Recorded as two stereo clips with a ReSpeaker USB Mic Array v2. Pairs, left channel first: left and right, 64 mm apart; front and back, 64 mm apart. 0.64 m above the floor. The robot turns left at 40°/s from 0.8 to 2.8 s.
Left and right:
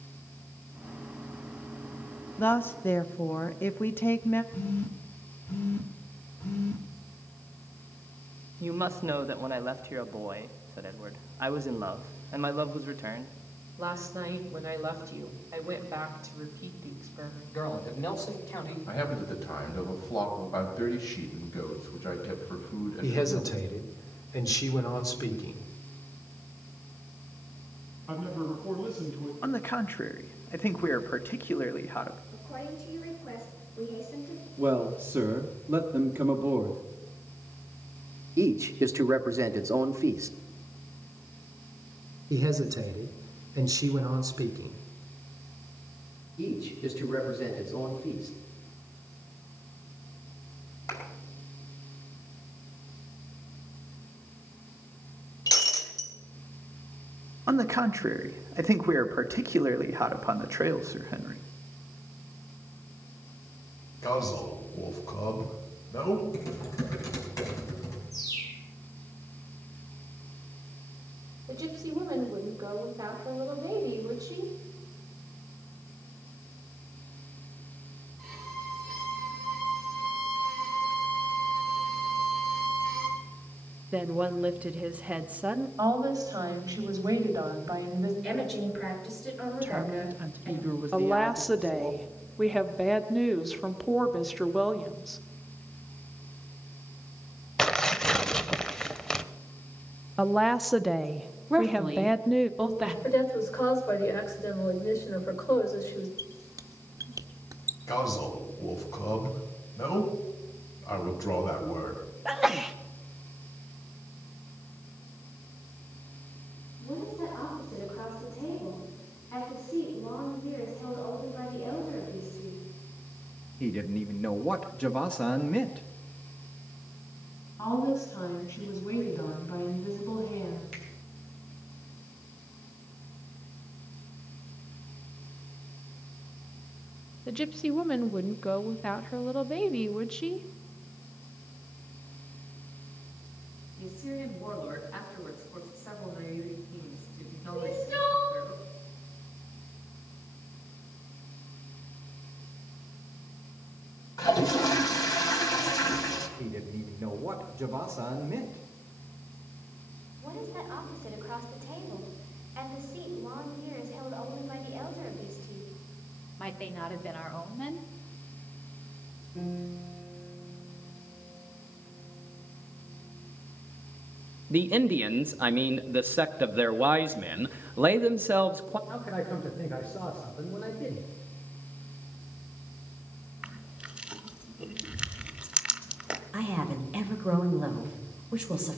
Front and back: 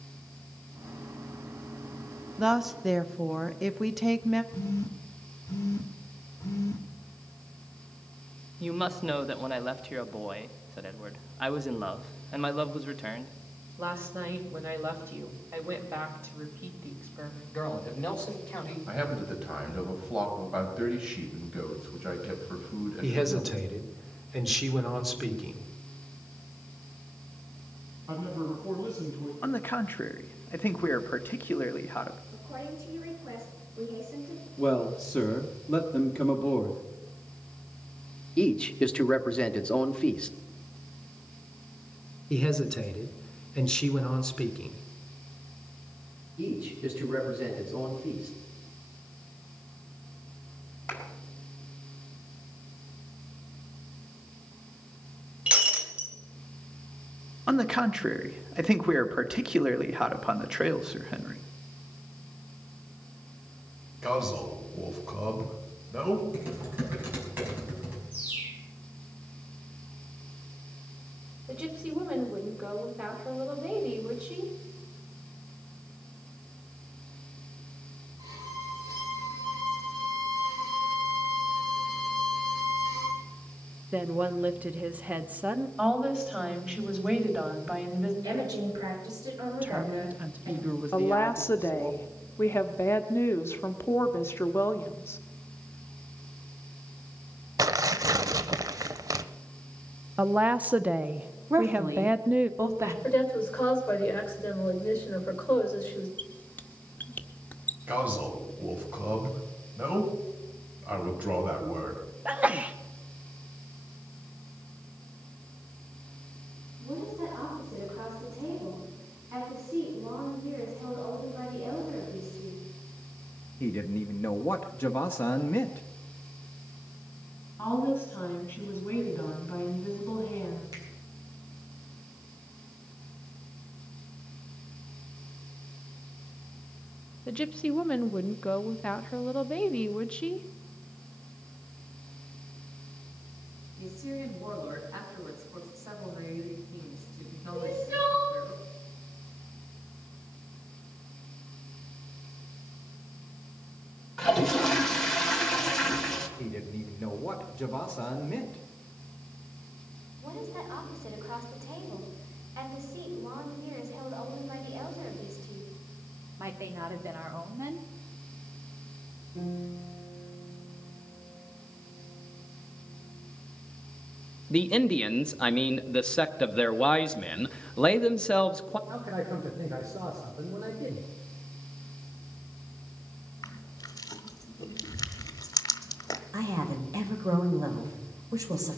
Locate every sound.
2.4 s a woman speaking: 110° left, 0.7 m; by 4.4 s 90° left, 0.7 m
4.5 s a phone buzzing: 40° left, 1.2 m
8.6 s a woman speaking: 95° right, 0.8 m
13.8 s a woman speaking: 130° right, 2.5 m
17.5 s a man speaking: 70° left, 3.5 m
18.9 s a man speaking: 100° left, 4 m
23.0 s a man speaking: 90° left, 2 m
28.1 s a man speaking: 175° left, 5.5 m
29.4 s a man speaking: 45° left, 0.8 m
32.3 s a woman speaking: 135° left, 9 m
34.6 s a man speaking: 75° right, 1.1 m
38.4 s a man speaking: 70° right, 0.9 m
42.3 s a man speaking: 80° right, 1.7 m
46.4 s a man speaking: 115° left, 6.5 m
50.9 s a clap: 65° left, 5 m
55.5 s breaking glass: 105° left, 1.9 m
57.5 s a man speaking: 105° right, 0.9 m
64.0 s a man speaking: 95° left, 3 m
66.3 s typing on a keyboard: 120° left, 6 m
68.1 s a bird: 115° left, 6.5 m
71.5 s a woman speaking: 115° right, 2.5 m
78.2 s a violin: 170° left, 9.5 m
83.9 s a woman speaking: 140° right, 0.8 m
85.8 s a woman speaking: 110° right, 3.5 m
88.2 s a woman speaking: 175° left, 8 m
89.6 s a woman speaking: 130° right, 1.1 m
90.9 s a woman speaking: 5° left, 1.0 m
97.6 s tearing paper: 170° left, 0.6 m
100.2 s a woman speaking: straight behind, 0.5 m
101.5 s a woman speaking: 170° right, 1.5 m
103.0 s a woman speaking: 60° left, 3 m
106.2 s a squeak: 65° right, 0.6 m
107.9 s a man speaking: 115° left, 4 m
112.2 s a sneeze: 165° right, 0.6 m
116.8 s a woman speaking: 130° left, 6 m
123.6 s a man speaking: 30° left, 0.8 m
127.6 s a woman speaking: 55° left, 4.5 m
130.7 s a finger snap: 165° left, 5 m
137.3 s a woman speaking: 35° left, 0.5 m
143.8 s a woman speaking: 145° left, 6 m
147.5 s crying: 130° left, 8.5 m
154.2 s a toilet flushing: 80° left, 1.8 m
156.4 s a man speaking: 70° right, 1.3 m
160.2 s a woman speaking: 150° right, 4 m
166.4 s a woman speaking: 155° left, 1.6 m
169.3 s a piano: 160° left, 9.5 m
174.5 s a man speaking: 65° right, 0.7 m
178.9 s a man speaking: 155° left, 2 m
183.4 s crushing: 15° right, 0.8 m
186.3 s a woman speaking: 160° right, 3 m